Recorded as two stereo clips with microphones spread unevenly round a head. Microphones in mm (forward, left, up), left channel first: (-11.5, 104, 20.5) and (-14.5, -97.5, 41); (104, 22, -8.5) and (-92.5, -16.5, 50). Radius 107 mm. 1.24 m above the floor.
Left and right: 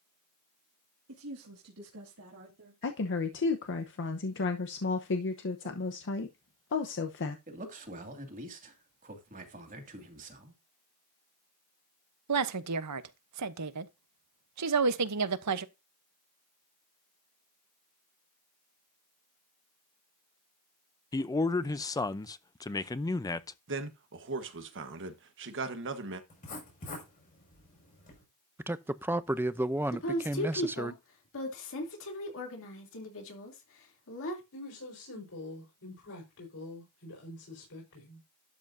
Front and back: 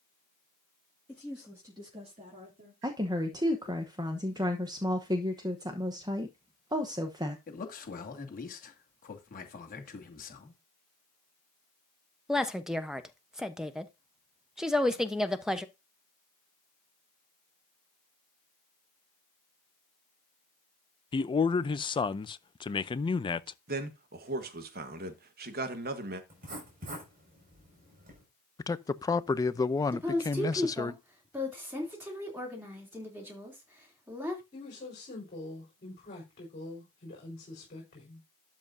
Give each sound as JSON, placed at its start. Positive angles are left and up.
{"t": 1.1, "sound": "a woman speaking", "azimuth_deg": -70, "distance_m": 2.0}
{"t": 2.8, "sound": "a woman speaking", "azimuth_deg": 115, "distance_m": 1.0}
{"t": 7.5, "sound": "a man speaking", "azimuth_deg": -35, "distance_m": 2.5}
{"t": 12.3, "sound": "a woman speaking", "azimuth_deg": -85, "distance_m": 0.9}
{"t": 21.1, "sound": "a man speaking", "azimuth_deg": 35, "distance_m": 0.6}
{"t": 23.7, "sound": "a man speaking", "azimuth_deg": -120, "distance_m": 1.3}
{"t": 26.3, "sound": "writing", "azimuth_deg": 140, "distance_m": 6.0}
{"t": 28.6, "sound": "a man speaking", "azimuth_deg": -10, "distance_m": 0.6}
{"t": 29.9, "sound": "a woman speaking", "azimuth_deg": 110, "distance_m": 3.0}
{"t": 34.5, "sound": "a woman speaking", "azimuth_deg": 65, "distance_m": 4.5}